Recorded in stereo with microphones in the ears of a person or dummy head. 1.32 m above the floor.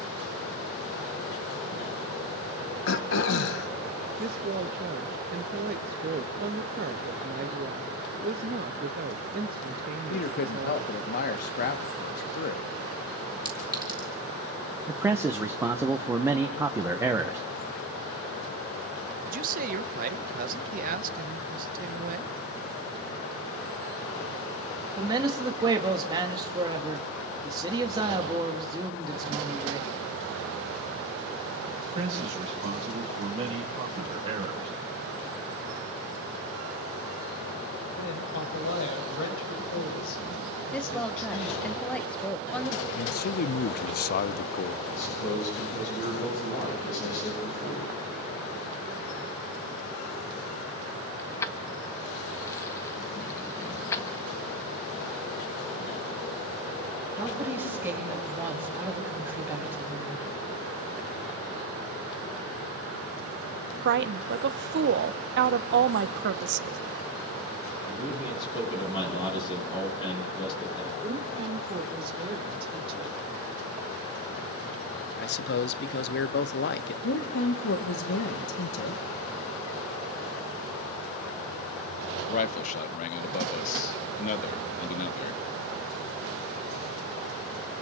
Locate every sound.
2.9 s throat clearing: 65° left (ahead or behind), 1.4 m
4.2 s a woman speaking: 40° right (ahead or behind), 0.6 m
10.1 s a man speaking: 50° left (ahead or behind), 1.0 m
13.4 s a clink: 20° right (ahead or behind), 2 m
14.9 s a man speaking: 10° right (ahead or behind), 0.8 m
19.3 s a man speaking: 50° right (ahead or behind), 1.4 m
25.0 s a man speaking: 25° right (ahead or behind), 1.6 m
31.8 s a man speaking: 35° right (ahead or behind), 4 m
38.0 s a woman speaking: 70° left (ahead or behind), 6 m
40.7 s a woman speaking: 5° left (ahead or behind), 1.0 m
43.0 s a man speaking: 50° left (ahead or behind), 0.5 m
44.9 s a man speaking: 45° left (ahead or behind), 8.5 m
51.2 s keys jangling: 10° left (ahead or behind), 1.1 m
57.1 s a woman speaking: 15° right (ahead or behind), 7.5 m
63.9 s a woman speaking: 55° right (ahead or behind), 0.8 m
67.8 s a man speaking: 25° left (ahead or behind), 10 m
71.0 s a woman speaking: 35° right (ahead or behind), 3.5 m
75.2 s a man speaking: 50° left (ahead or behind), 0.6 m
77.0 s a woman speaking: 60° left (ahead or behind), 1.6 m
82.3 s a man speaking: 40° left (ahead or behind), 0.9 m